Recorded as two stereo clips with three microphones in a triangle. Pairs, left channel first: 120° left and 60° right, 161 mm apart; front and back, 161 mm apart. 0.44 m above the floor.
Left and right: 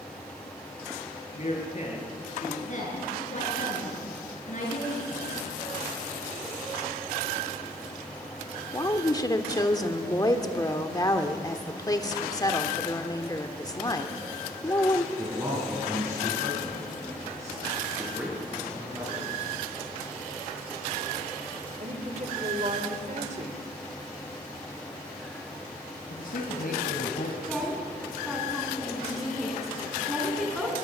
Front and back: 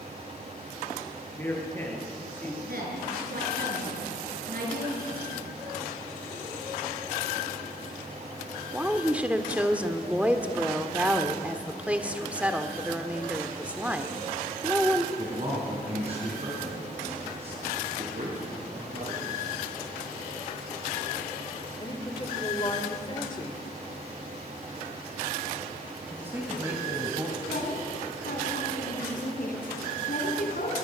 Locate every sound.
1.3 s a man speaking: 75° left, 6 m
2.6 s a woman speaking: 160° left, 7.5 m
8.7 s a woman speaking: 110° left, 1.3 m
15.2 s a man speaking: 130° right, 4.5 m
17.9 s a man speaking: 140° right, 6.5 m
21.8 s a woman speaking: 50° right, 1.9 m
26.1 s a man speaking: 105° left, 2.5 m
27.4 s a woman speaking: 30° left, 4.5 m